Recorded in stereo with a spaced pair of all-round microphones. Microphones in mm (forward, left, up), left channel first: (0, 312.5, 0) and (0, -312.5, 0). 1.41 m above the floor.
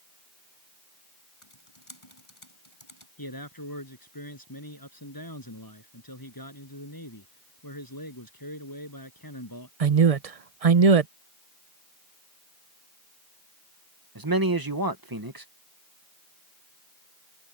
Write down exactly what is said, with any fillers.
He had afterwards experienced many ups and downs in life until he got into the Navy, where his leg was carried away by a cannonball. I knew it. I knew it. As many as you want, Phoenix.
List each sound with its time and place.
1.4 s typing on a keyboard: 50° left (ahead or behind)
3.2 s a man speaking: 35° left (ahead or behind)
9.8 s a man speaking: 65° right (ahead or behind)
14.2 s a man speaking: 35° right (ahead or behind)